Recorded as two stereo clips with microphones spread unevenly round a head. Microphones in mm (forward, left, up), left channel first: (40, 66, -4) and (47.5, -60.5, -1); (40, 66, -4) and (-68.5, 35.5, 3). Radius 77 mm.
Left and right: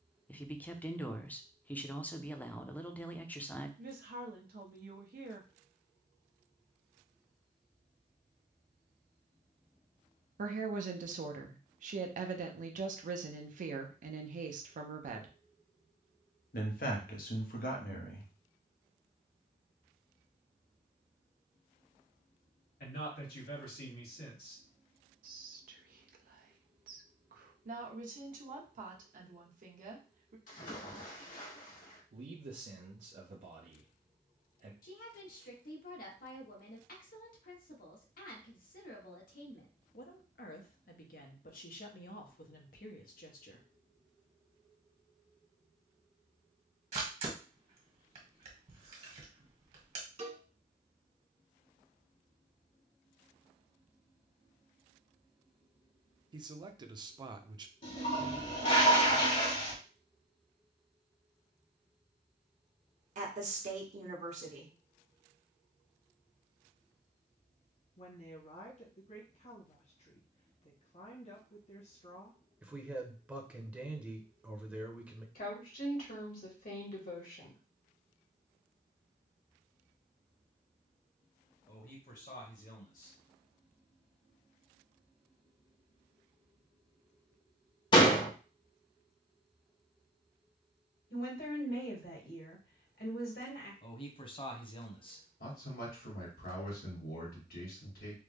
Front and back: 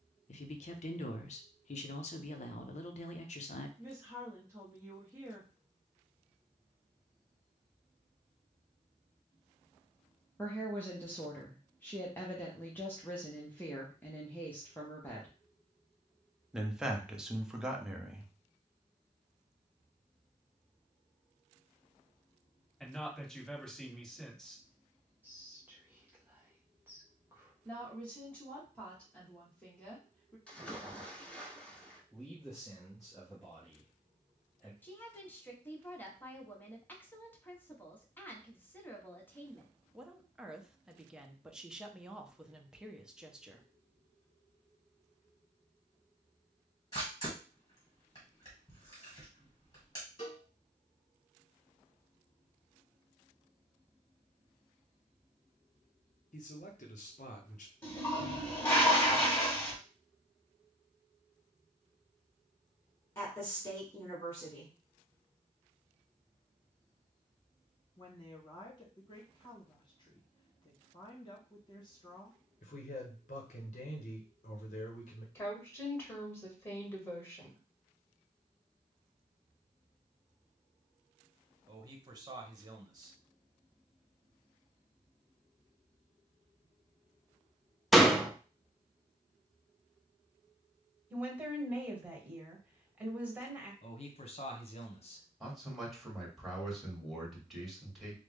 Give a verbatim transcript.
If he be kept indoors, he should also be allowed a little daily exercise. Miss Harlan told me you were here. Her hair was in disorder. She had evidently just risen in fear and in haste from her bed. In fact, I soon forgot Mary. And not that you've ever seen me since. Street lights. Now return to one pot and one finger. Leave the sins of the body. And she had been strictly brought up by a woman of excellent principles and considerable attainment. What on earth? I began, but she shut me off with an imperious gesture. He selected a spot which... At the State University. When they arrived at the great calabash tree, they climbed up with their straw. If we had Buck and Dandy over there, we can make... Couched in terms of feigned devotion. Oh, he foresaw his illness. He went there in May of that year, and was then... Oh, he foresaw his illness. Not so much for my prowess in war did Jason take...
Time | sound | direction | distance
0.3 | a man speaking | 15° left | 0.6 m
3.8 | a woman speaking | 90° right | 0.9 m
10.4 | a woman speaking | 65° right | 0.6 m
16.5 | a man speaking | 110° left | 0.8 m
22.8 | a man speaking | 100° left | 1.7 m
25.2 | whispering | 85° right | 0.6 m
27.6 | a woman speaking | 65° right | 1.1 m
30.5 | a splash | 95° left | 1.5 m
32.1 | a man speaking | 75° right | 0.7 m
34.8 | a woman speaking | 90° left | 1.2 m
39.9 | a woman speaking | 115° left | 0.8 m
46.9 | a camera shutter | 55° right | 1.5 m
50.2 | a cowbell | 50° right | 1.6 m
56.3 | a man speaking | 30° right | 0.6 m
57.8 | a toilet flushing | 80° left | 1.9 m
63.1 | a woman speaking | 60° right | 1.1 m
68.0 | a woman speaking | 65° left | 1.1 m
72.6 | a man speaking | 10° right | 0.8 m
75.3 | a woman speaking | 85° left | 1.6 m
81.7 | a man speaking | 140° left | 1.1 m
87.9 | a door slam | 110° left | 0.6 m
91.1 | a woman speaking | 120° left | 1.6 m
93.8 | a man speaking | 45° left | 1.0 m
95.4 | a man speaking | 105° left | 1.6 m